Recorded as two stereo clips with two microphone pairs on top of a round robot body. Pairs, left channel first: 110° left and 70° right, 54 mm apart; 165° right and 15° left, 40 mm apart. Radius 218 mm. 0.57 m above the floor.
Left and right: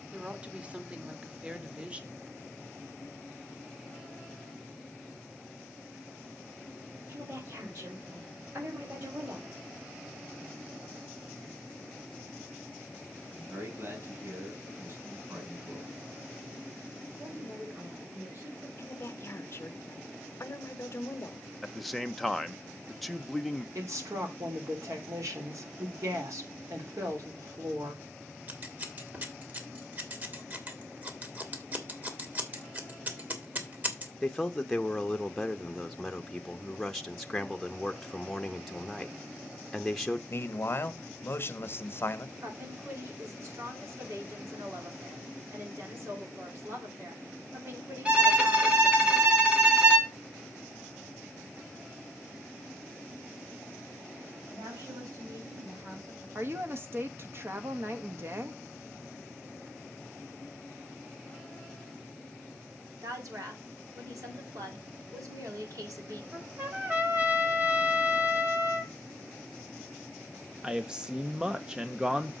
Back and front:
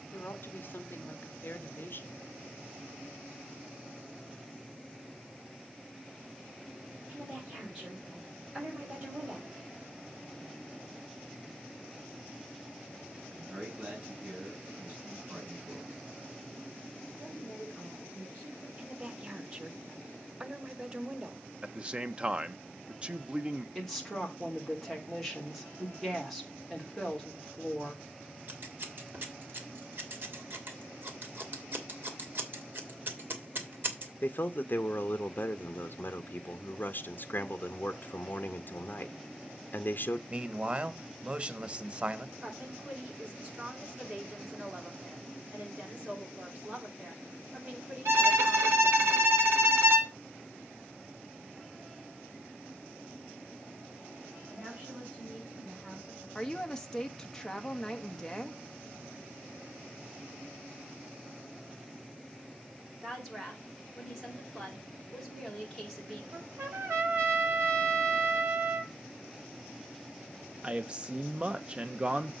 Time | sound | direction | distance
0.1 | a woman speaking | 140° right | 1.4 m
7.1 | a woman speaking | 50° right | 4 m
13.3 | a man speaking | 35° right | 5.5 m
17.2 | a woman speaking | 25° right | 4 m
18.8 | a woman speaking | 70° left | 1.4 m
21.6 | a man speaking | 10° left | 1.0 m
23.8 | a woman speaking | 75° right | 3 m
28.5 | scissors | 20° right | 2 m
34.2 | a man speaking | 165° right | 0.9 m
40.3 | a man speaking | 70° left | 1.4 m
42.4 | a woman speaking | 45° right | 4 m
48.0 | a violin | 5° right | 1.1 m
54.5 | a woman speaking | 45° right | 4 m
56.4 | a woman speaking | 90° right | 1.4 m
63.0 | a woman speaking | 70° right | 3.5 m
66.3 | a trumpet | 15° right | 0.6 m
70.6 | a man speaking | 20° right | 1.0 m